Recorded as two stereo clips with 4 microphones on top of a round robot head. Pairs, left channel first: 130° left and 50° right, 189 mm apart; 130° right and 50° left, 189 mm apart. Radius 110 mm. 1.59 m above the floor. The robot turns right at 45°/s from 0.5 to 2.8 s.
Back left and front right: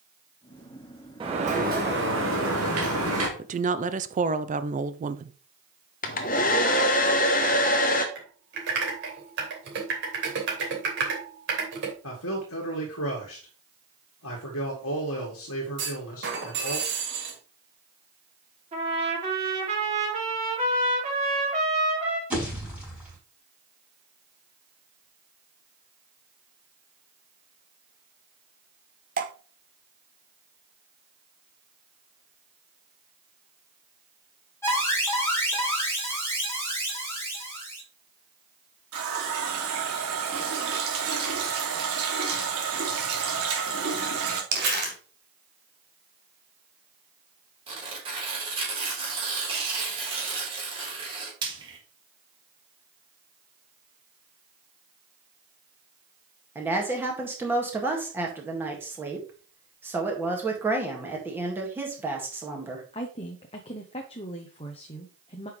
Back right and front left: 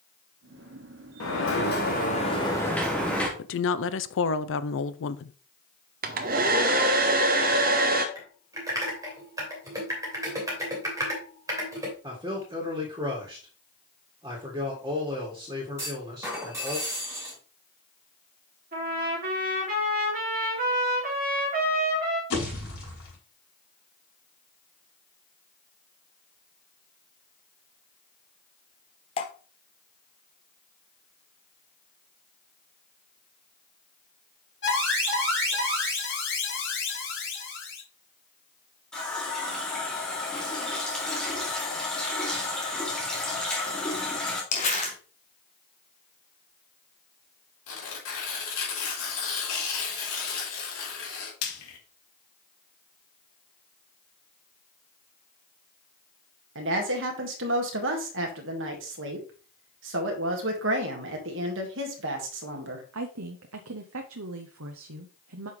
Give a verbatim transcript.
But do not let us quarrel about an old woman. I felt utterly crushed. I forgot all else save her illness and all... And as it happens to most of us after the night's sleep, so it was with Graham at the end of his vast slumber. I think I can effectually force you, and my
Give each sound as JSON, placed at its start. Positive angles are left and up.
{"t": 1.2, "sound": "a sliding door", "azimuth_deg": -115, "distance_m": 1.5}
{"t": 3.4, "sound": "a woman speaking", "azimuth_deg": -105, "distance_m": 0.6}
{"t": 6.0, "sound": "a hair dryer", "azimuth_deg": 85, "distance_m": 0.7}
{"t": 8.2, "sound": "typing on a keyboard", "azimuth_deg": -20, "distance_m": 2.5}
{"t": 12.0, "sound": "a man speaking", "azimuth_deg": 125, "distance_m": 1.6}
{"t": 15.8, "sound": "a clunk", "azimuth_deg": -25, "distance_m": 4.5}
{"t": 18.7, "sound": "a trumpet", "azimuth_deg": 5, "distance_m": 3.5}
{"t": 22.3, "sound": "a pop", "azimuth_deg": -135, "distance_m": 5.0}
{"t": 29.2, "sound": "dripping", "azimuth_deg": -75, "distance_m": 0.6}
{"t": 34.6, "sound": "an alarm", "azimuth_deg": -155, "distance_m": 4.0}
{"t": 38.9, "sound": "a running tap", "azimuth_deg": -40, "distance_m": 2.5}
{"t": 44.5, "sound": "crumpling", "azimuth_deg": -80, "distance_m": 1.9}
{"t": 47.7, "sound": "tearing paper", "azimuth_deg": -115, "distance_m": 3.5}
{"t": 51.4, "sound": "frying", "azimuth_deg": -120, "distance_m": 1.6}
{"t": 56.5, "sound": "a woman speaking", "azimuth_deg": 25, "distance_m": 1.9}
{"t": 62.9, "sound": "a woman speaking", "azimuth_deg": 65, "distance_m": 0.7}